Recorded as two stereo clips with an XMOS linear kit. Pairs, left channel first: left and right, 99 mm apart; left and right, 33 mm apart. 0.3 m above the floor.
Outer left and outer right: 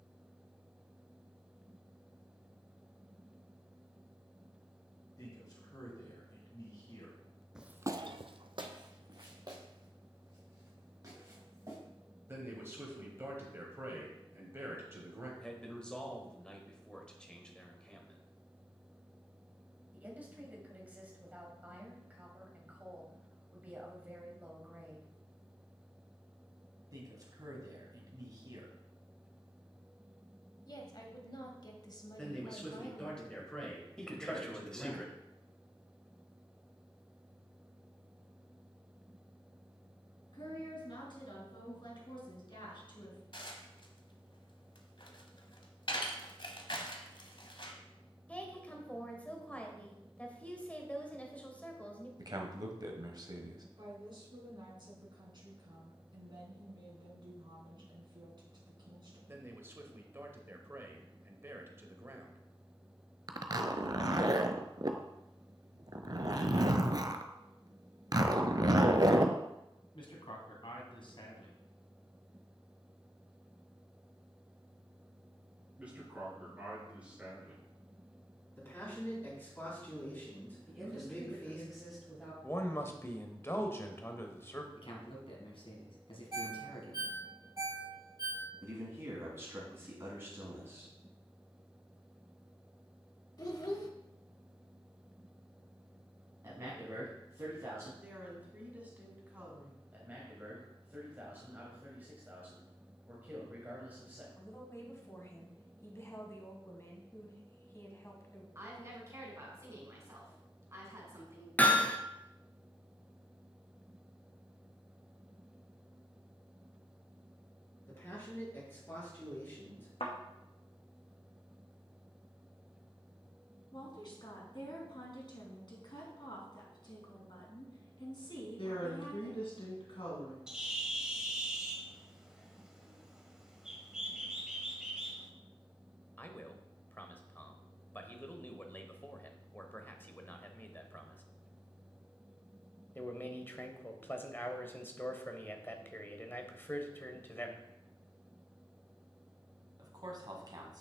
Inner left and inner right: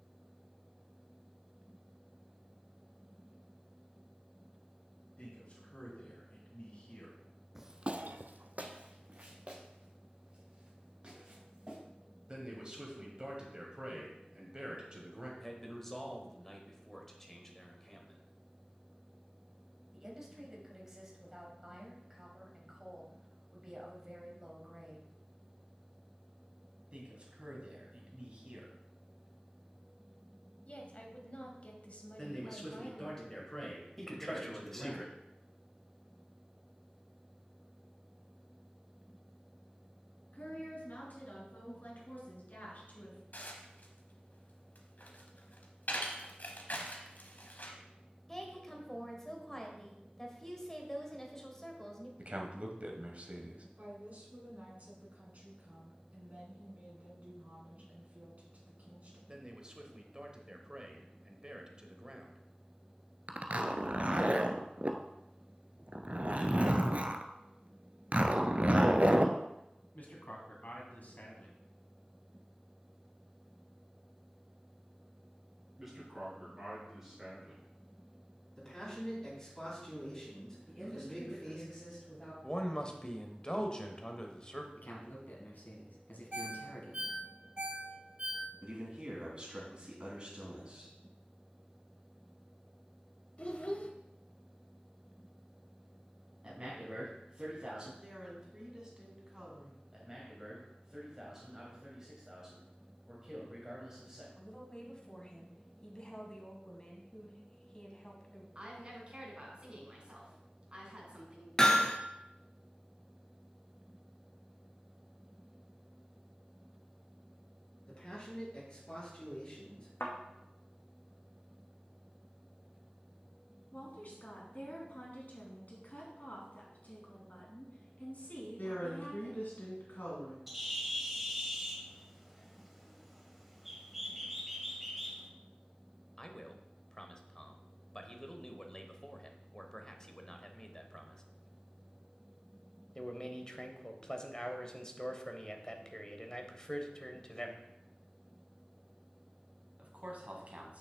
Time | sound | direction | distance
5.2 | a man speaking | 40° left (ahead or behind) | 2.5 m
7.5 | footsteps | 5° right (ahead or behind) | 0.9 m
12.3 | a man speaking | 25° right (ahead or behind) | 1.9 m
15.4 | a man speaking | 10° left (ahead or behind) | 1.4 m
19.9 | a woman speaking | 15° right (ahead or behind) | 1.7 m
26.9 | a man speaking | 40° right (ahead or behind) | 2 m
30.7 | a woman speaking | 45° left (ahead or behind) | 1.4 m
32.2 | a man speaking | 10° left (ahead or behind) | 3.5 m
34.0 | a man speaking | 10° left (ahead or behind) | 1.6 m
40.3 | a woman speaking | 55° left (ahead or behind) | 3.5 m
43.3 | dishes clattering | 60° left (ahead or behind) | 1.2 m
48.3 | a woman speaking | 15° left (ahead or behind) | 1.3 m
52.2 | a man speaking | 45° right (ahead or behind) | 1.3 m
53.8 | a woman speaking | 50° right (ahead or behind) | 3 m
59.3 | a man speaking | 25° right (ahead or behind) | 1.0 m
63.3 | a zipper | 45° right (ahead or behind) | 0.7 m
69.9 | a man speaking | 60° left (ahead or behind) | 2 m
75.8 | a man speaking | 15° right (ahead or behind) | 4.5 m
78.6 | a man speaking | 25° left (ahead or behind) | 2.5 m
80.7 | a woman speaking | centre (ahead or behind) | 4.5 m
82.4 | a man speaking | 25° left (ahead or behind) | 1.0 m
84.8 | a man speaking | 65° left (ahead or behind) | 2 m
86.3 | a ringtone | 35° right (ahead or behind) | 1.3 m
88.6 | a man speaking | 25° right (ahead or behind) | 2 m
93.4 | a child speaking | 40° left (ahead or behind) | 0.7 m
96.4 | a man speaking | 30° right (ahead or behind) | 2.5 m
98.0 | a woman speaking | 15° right (ahead or behind) | 2.5 m
99.9 | a man speaking | 20° right (ahead or behind) | 1.7 m
104.4 | a woman speaking | 30° left (ahead or behind) | 1.8 m
108.5 | a woman speaking | 30° right (ahead or behind) | 2.5 m
111.6 | hammering | 15° left (ahead or behind) | 1.1 m
117.9 | a man speaking | 20° left (ahead or behind) | 4.5 m
120.0 | a thud | 85° left | 2.5 m
123.7 | a woman speaking | 50° left (ahead or behind) | 3 m
128.6 | a woman speaking | 65° left (ahead or behind) | 2.5 m
130.5 | a bird | 5° right (ahead or behind) | 1.2 m
136.2 | a man speaking | 20° left (ahead or behind) | 0.9 m
142.9 | a man speaking | 20° left (ahead or behind) | 1.0 m
149.8 | a man speaking | 45° right (ahead or behind) | 1.9 m